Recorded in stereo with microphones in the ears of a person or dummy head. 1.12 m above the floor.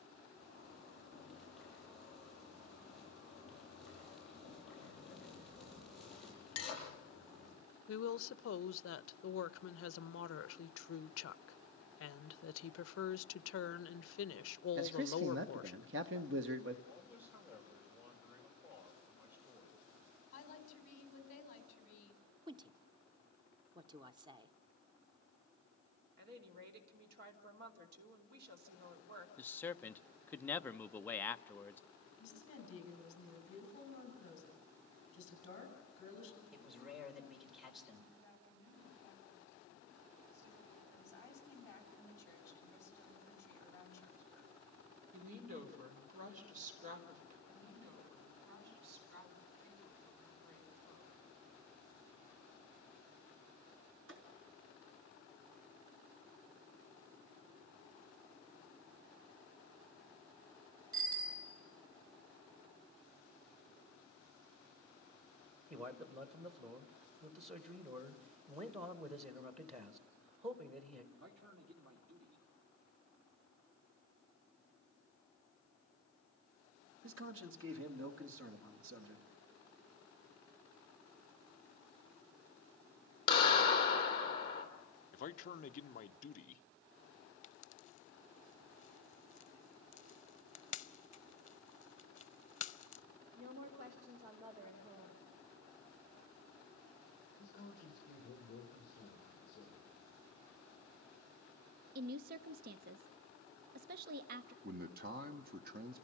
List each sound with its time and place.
0.4 s a zipper: centre (ahead or behind), 9 m
6.5 s a clink: 35° left (ahead or behind), 1.0 m
7.9 s a woman speaking: 70° left (ahead or behind), 0.7 m
14.8 s a man speaking: 65° right (ahead or behind), 0.8 m
16.9 s a man speaking: 10° right (ahead or behind), 5.5 m
20.3 s a woman speaking: 45° left (ahead or behind), 4.5 m
22.5 s a woman speaking: 25° right (ahead or behind), 0.6 m
26.2 s a woman speaking: 65° right (ahead or behind), 2.5 m
29.4 s a man speaking: 10° left (ahead or behind), 0.6 m
32.2 s a woman speaking: 40° left (ahead or behind), 7.5 m
36.5 s a man speaking: 5° right (ahead or behind), 3.5 m
38.1 s a woman speaking: 15° left (ahead or behind), 5.5 m
40.9 s a woman speaking: 15° left (ahead or behind), 7 m
45.1 s a woman speaking: 50° right (ahead or behind), 4.5 m
47.5 s a woman speaking: 65° right (ahead or behind), 9 m
54.1 s a thud: 80° right, 4.5 m
60.9 s a bicycle bell: 55° right (ahead or behind), 3.5 m
65.7 s a man speaking: 35° right (ahead or behind), 1.2 m
71.1 s a man speaking: 75° right (ahead or behind), 2.5 m
77.0 s a man speaking: 70° right (ahead or behind), 1.7 m
83.3 s a clap: 30° left (ahead or behind), 3.5 m
85.1 s a man speaking: 40° left (ahead or behind), 0.7 m
87.4 s a pop: 45° left (ahead or behind), 0.5 m
93.3 s a woman speaking: 45° right (ahead or behind), 2 m
97.4 s a man speaking: 55° left (ahead or behind), 5.5 m
102.0 s a woman speaking: 55° right (ahead or behind), 0.5 m
104.6 s a man speaking: 45° right (ahead or behind), 0.7 m